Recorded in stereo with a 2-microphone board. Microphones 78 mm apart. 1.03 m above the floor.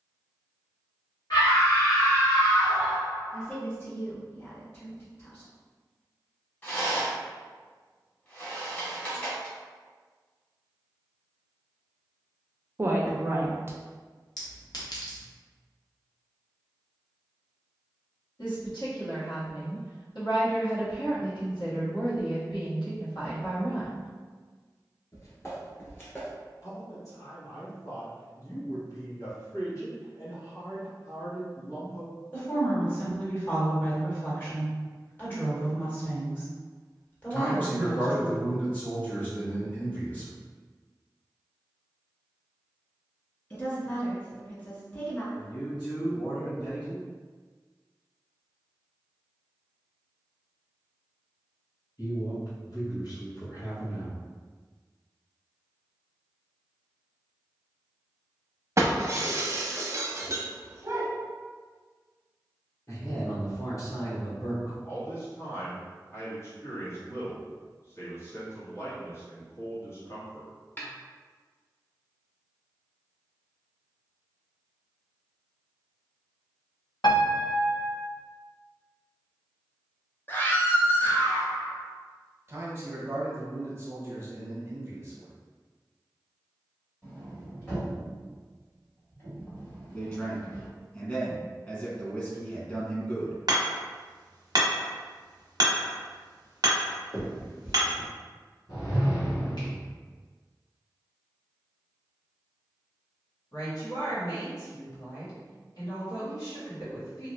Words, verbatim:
I say this to you, he added, turning to Natasha. Quite right. This particular happening the rider had apparently considered worthy of being dignified by rhyme. All the time I thought you were being a frigid and hard-hearted lump of... The former would simply be followed by the reflection, a drove of mustangs. The Times he regarded the wounded soldiers in an envious... It doesn't matter, said the princess. Take him out. And you too, Mortimer and Pennington? He walked vigorously for half an hour. Ahead on the far side of a burnt... All this time, I had experienced little, save a sense of lightness and cold discomfort. Times he regarded the wounded soldiers in an envious way. They drank, and then, as if the whiskey had done him good, "Right you are, mate," he replied, and although he shook a bit with fear,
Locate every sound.
1.3 s a scream: 55° left (ahead or behind), 1.5 m
3.3 s a woman speaking: 30° left (ahead or behind), 1.3 m
6.6 s a rattle: 30° left (ahead or behind), 1.4 m
12.8 s a woman speaking: 35° right (ahead or behind), 0.5 m
14.4 s a clink: 60° left (ahead or behind), 0.8 m
18.4 s a woman speaking: 80° left, 1.5 m
25.1 s footsteps: 45° left (ahead or behind), 1.3 m; by 26.3 s 30° left (ahead or behind), 1.3 m
26.6 s a man speaking: 50° left (ahead or behind), 1.4 m
32.3 s a woman speaking: 25° left (ahead or behind), 1.5 m
37.3 s a man speaking: 20° left (ahead or behind), 1.1 m
43.5 s a woman speaking: 30° left (ahead or behind), 1.6 m
45.4 s a man speaking: 75° left (ahead or behind), 0.8 m
52.0 s a man speaking: 55° left (ahead or behind), 1.3 m
58.8 s breaking glass: 35° right (ahead or behind), 0.6 m
62.9 s a man speaking: 45° left (ahead or behind), 1.1 m
64.8 s a man speaking: 35° left (ahead or behind), 1.2 m
70.8 s a snare drum: 25° left (ahead or behind), 0.7 m
77.0 s a piano: 75° left (ahead or behind), 0.5 m
80.3 s a scream: 25° left (ahead or behind), 0.9 m
82.5 s a man speaking: 35° right (ahead or behind), 1.1 m
87.0 s a sliding door: 30° left (ahead or behind), 1.7 m
89.9 s a man speaking: 25° left (ahead or behind), 1.3 m
93.5 s hammering: 60° right (ahead or behind), 0.9 m
97.1 s a finger snap: 75° left (ahead or behind), 1.1 m
98.7 s a whoosh: 60° left (ahead or behind), 1.7 m
103.5 s a woman speaking: 50° left (ahead or behind), 1.5 m